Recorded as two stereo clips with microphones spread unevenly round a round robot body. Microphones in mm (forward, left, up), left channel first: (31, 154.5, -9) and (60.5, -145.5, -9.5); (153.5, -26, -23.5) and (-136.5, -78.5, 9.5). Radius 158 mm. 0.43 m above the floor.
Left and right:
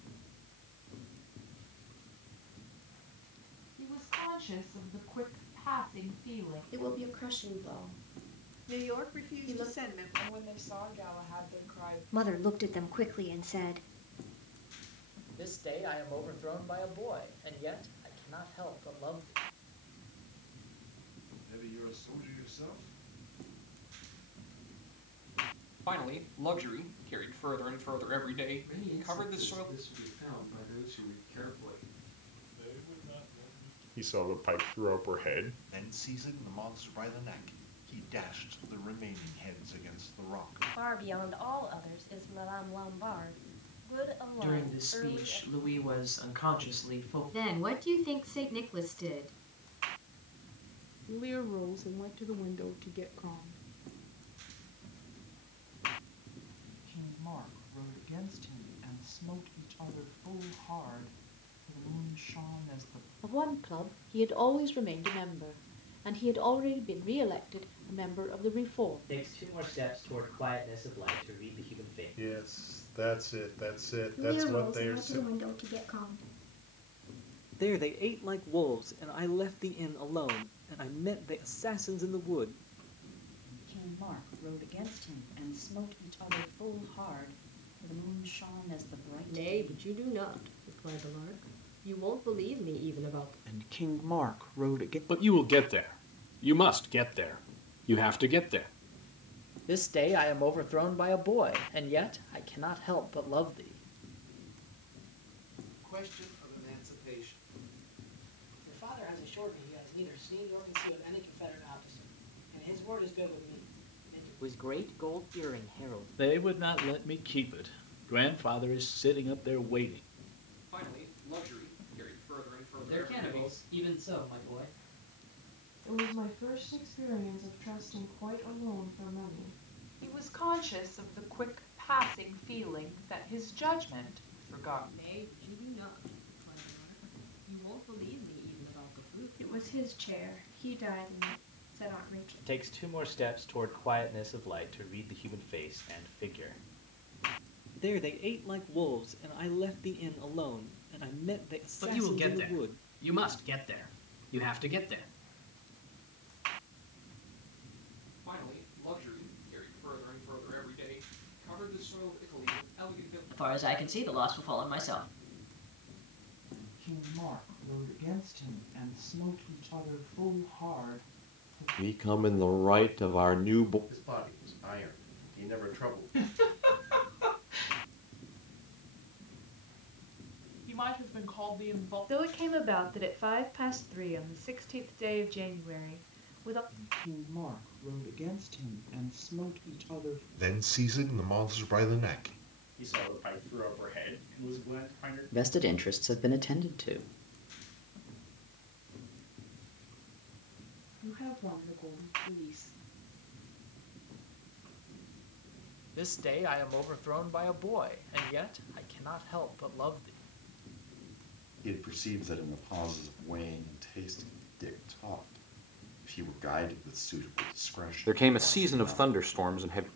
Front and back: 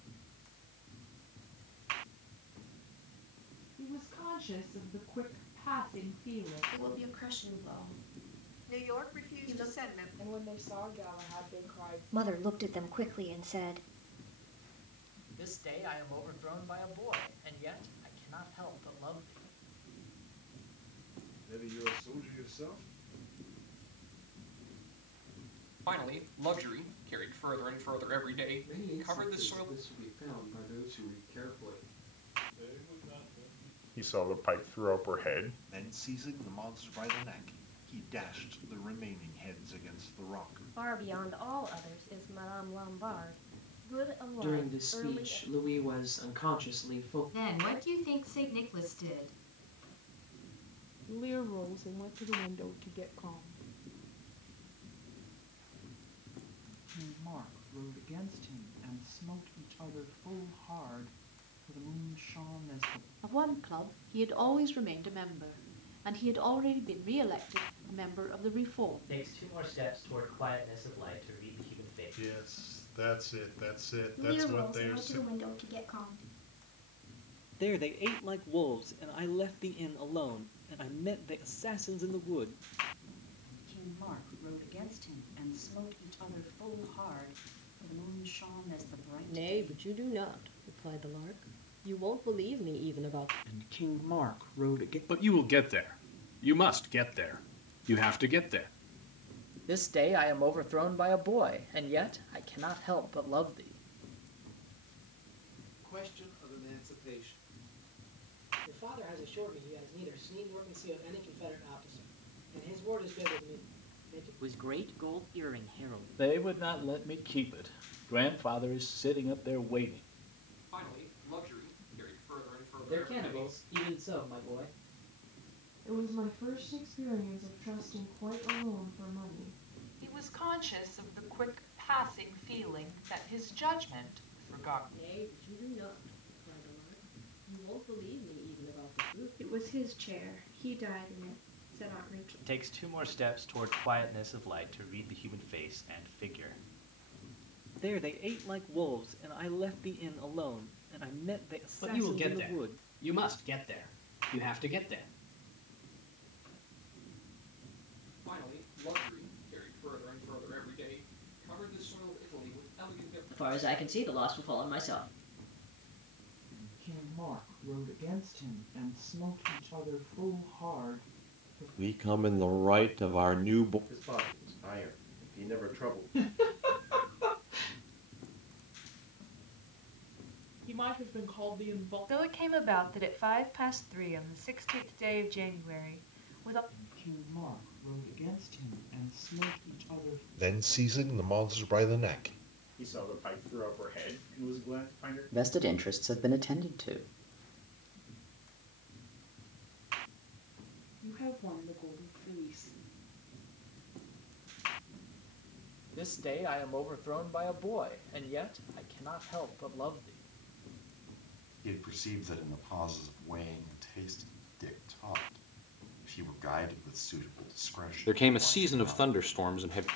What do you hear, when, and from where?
3.8 s a woman speaking: 80° left, 3 m
6.7 s a woman speaking: 20° left, 5 m
8.7 s a woman speaking: 30° left, 3.5 m
10.2 s a woman speaking: 105° left, 9 m
12.1 s a woman speaking: 130° left, 1.4 m
15.4 s a man speaking: 20° left, 2.5 m
21.5 s a man speaking: 95° left, 8.5 m
25.9 s a man speaking: 165° left, 2.5 m
28.6 s a man speaking: 85° left, 5.5 m
32.6 s a man speaking: 120° left, 8.5 m
34.0 s a man speaking: 55° right, 1.1 m
35.7 s a man speaking: 100° left, 2 m
40.8 s a woman speaking: 105° left, 2.5 m
44.4 s a woman speaking: 80° left, 4.5 m
47.3 s a woman speaking: 5° left, 4.5 m
51.1 s a woman speaking: 60° left, 1.0 m
56.6 s a woman speaking: 105° left, 3 m
63.2 s a woman speaking: 165° left, 1.3 m
69.1 s a man speaking: 30° left, 5.5 m
72.2 s a man speaking: 15° left, 2 m
74.2 s a woman speaking: 45° left, 4 m
77.6 s a man speaking: 25° left, 0.8 m
83.5 s a woman speaking: 40° left, 2.5 m
89.3 s a woman speaking: 115° right, 1.2 m
93.5 s a woman speaking: 5° left, 0.9 m
95.1 s a man speaking: 30° left, 0.9 m
99.7 s a man speaking: 145° left, 0.8 m
105.8 s a man speaking: 75° left, 9 m
108.7 s a man speaking: 120° left, 8.5 m
114.4 s a man speaking: 165° left, 1.0 m
116.2 s a man speaking: 75° left, 1.3 m
120.7 s a man speaking: 40° left, 4.5 m
122.9 s a man speaking: 110° left, 8 m
125.8 s a woman speaking: 110° left, 3.5 m
130.0 s a woman speaking: 175° left, 3 m
134.9 s a woman speaking: 65° left, 4.5 m
139.4 s a woman speaking: 130° left, 6 m
142.5 s a man speaking: 160° left, 1.2 m
147.8 s a man speaking: 95° left, 0.8 m
151.8 s a man speaking: 70° left, 2.5 m
158.3 s a man speaking: 75° left, 7.5 m
163.3 s a man speaking: 70° left, 3 m
166.5 s a woman speaking: 120° left, 7 m
171.8 s a man speaking: 135° left, 0.7 m
173.9 s a man speaking: 105° left, 9 m
176.1 s a giggle: 85° left, 6.5 m
180.7 s a woman speaking: 130° left, 5 m
182.1 s a woman speaking: 150° right, 1.5 m
186.7 s a woman speaking: 5° left, 5 m
190.4 s a man speaking: 110° right, 0.8 m
192.8 s a man speaking: 90° left, 8 m
195.3 s a man speaking: 115° left, 1.3 m
201.0 s a woman speaking: 55° left, 5 m
206.0 s a man speaking: 80° left, 1.4 m
211.6 s a man speaking: 35° left, 3 m
218.1 s a man speaking: 10° right, 0.8 m